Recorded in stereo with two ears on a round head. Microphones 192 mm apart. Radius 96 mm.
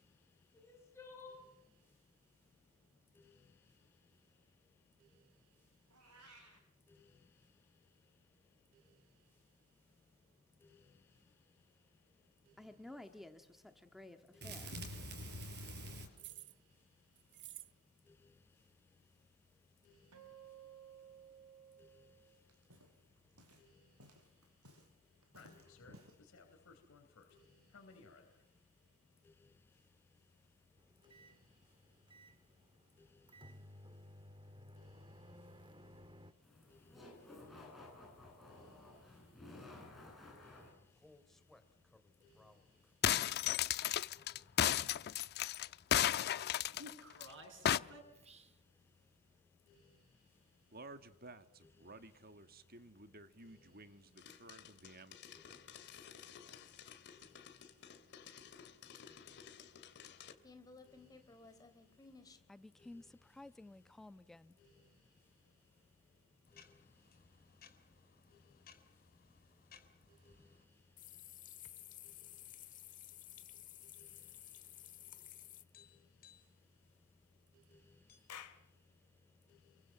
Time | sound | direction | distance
0.5 | crying | 15° left (ahead or behind) | 8 m
5.9 | a cat meowing | 80° right | 5.5 m
12.6 | a woman speaking | centre (ahead or behind) | 1.2 m
14.4 | a thud | 55° right (ahead or behind) | 5.5 m
16.2 | keys jangling | 55° right (ahead or behind) | 0.8 m
20.1 | a guitar | 80° right | 3.5 m
22.5 | footsteps | 80° right | 7.5 m
25.4 | a man speaking | 70° left (ahead or behind) | 4 m
30.8 | a microwave | 25° right (ahead or behind) | 1.3 m
36.4 | laughter | centre (ahead or behind) | 9.5 m
40.8 | a man speaking | centre (ahead or behind) | 2.5 m
43.0 | breaking glass | 50° left (ahead or behind) | 0.7 m
46.8 | a man speaking | 60° right (ahead or behind) | 7 m
48.1 | whispering | 30° right (ahead or behind) | 1.1 m
50.7 | a man speaking | 45° right (ahead or behind) | 1.4 m
54.2 | a pop | 55° left (ahead or behind) | 2.5 m
60.4 | a woman speaking | 20° left (ahead or behind) | 3.5 m
62.5 | a woman speaking | centre (ahead or behind) | 0.6 m
66.5 | ticking | 45° left (ahead or behind) | 5.5 m
71.0 | a running tap | 40° left (ahead or behind) | 1.3 m
75.7 | tapping | 45° left (ahead or behind) | 6 m
78.3 | a clap | 80° left | 2.5 m